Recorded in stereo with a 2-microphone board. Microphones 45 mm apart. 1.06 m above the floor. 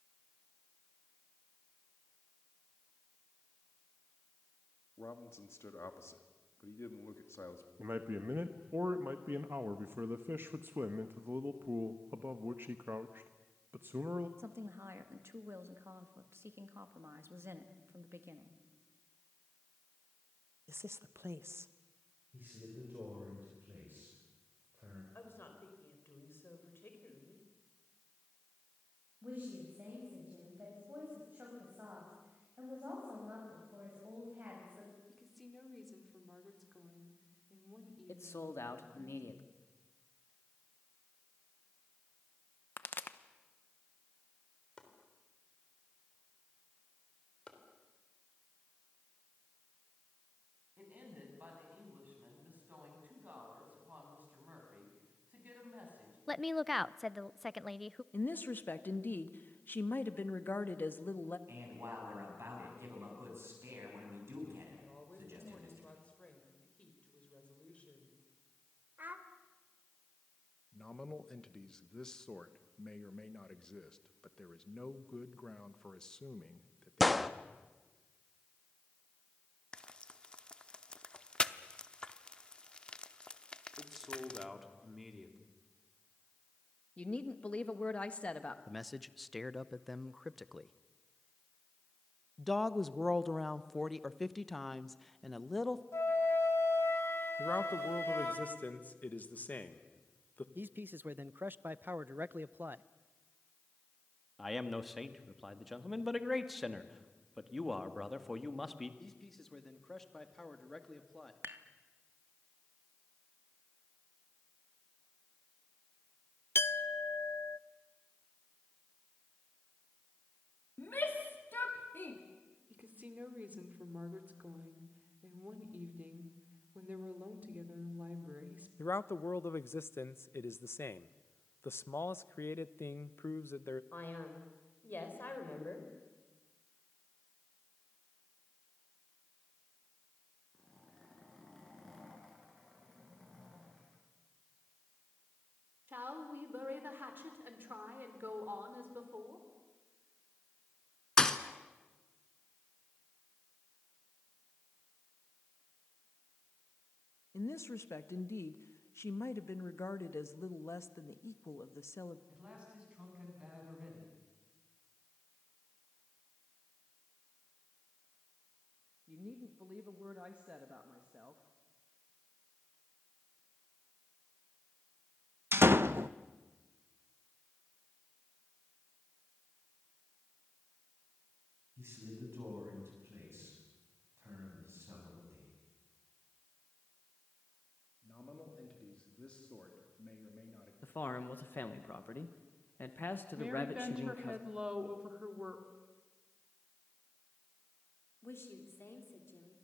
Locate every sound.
5.0 s a man speaking: 75° left (ahead or behind), 2 m
7.8 s a man speaking: 55° right (ahead or behind), 0.9 m
14.4 s a woman speaking: 70° right (ahead or behind), 1.9 m
20.7 s a woman speaking: 70° right (ahead or behind), 0.9 m
22.3 s a man speaking: 50° right (ahead or behind), 4.5 m
25.1 s a woman speaking: 60° left (ahead or behind), 4.5 m
29.2 s a woman speaking: 45° right (ahead or behind), 6.5 m
35.1 s a woman speaking: centre (ahead or behind), 3.5 m
38.1 s a man speaking: 80° left, 1.9 m
42.8 s a pop: 50° left (ahead or behind), 1.0 m
44.8 s chopping: 20° left (ahead or behind), 3.5 m
50.8 s a woman speaking: 40° right (ahead or behind), 8 m
56.3 s a woman speaking: centre (ahead or behind), 0.5 m
58.1 s a woman speaking: 45° left (ahead or behind), 1.2 m
61.5 s a man speaking: 70° right (ahead or behind), 8.5 m
64.8 s a woman speaking: 30° left (ahead or behind), 5 m
69.0 s a child speaking: 45° right (ahead or behind), 2 m
70.7 s a man speaking: 15° left (ahead or behind), 1.1 m
77.0 s a gunshot: 5° right (ahead or behind), 0.8 m
79.7 s frying: 25° left (ahead or behind), 0.7 m
83.8 s a man speaking: 5° right (ahead or behind), 2.5 m
87.0 s a woman speaking: 25° left (ahead or behind), 1.5 m
88.7 s a man speaking: centre (ahead or behind), 0.7 m
92.4 s a woman speaking: 5° left (ahead or behind), 0.8 m
95.9 s a flute: 80° left, 4.5 m
97.4 s a man speaking: 35° left (ahead or behind), 1.5 m
100.5 s a man speaking: 50° right (ahead or behind), 0.6 m
104.4 s a man speaking: 5° right (ahead or behind), 1.4 m
109.0 s a man speaking: 10° left (ahead or behind), 2.0 m
111.4 s dishes clattering: 55° right (ahead or behind), 1.1 m
116.5 s a clink: 55° left (ahead or behind), 0.5 m
120.8 s a shout: 50° left (ahead or behind), 2 m
122.7 s a woman speaking: 40° right (ahead or behind), 2.5 m
128.8 s a man speaking: 65° left (ahead or behind), 0.6 m
133.9 s a man speaking: 50° left (ahead or behind), 4 m
140.5 s a zipper: 10° left (ahead or behind), 7 m
145.9 s a woman speaking: 50° right (ahead or behind), 4 m
151.2 s a thud: 20° left (ahead or behind), 1.1 m
157.3 s a woman speaking: 80° left, 0.9 m
162.3 s a man speaking: 25° right (ahead or behind), 8.5 m
169.1 s a woman speaking: 30° right (ahead or behind), 1.6 m
175.5 s a door slam: 60° right (ahead or behind), 0.6 m
181.8 s a man speaking: 70° right (ahead or behind), 9 m
188.0 s a man speaking: 25° left (ahead or behind), 2.5 m
190.8 s a man speaking: 50° left (ahead or behind), 1.2 m
193.4 s a woman speaking: 20° right (ahead or behind), 2.5 m
198.2 s a woman speaking: 65° left (ahead or behind), 3.5 m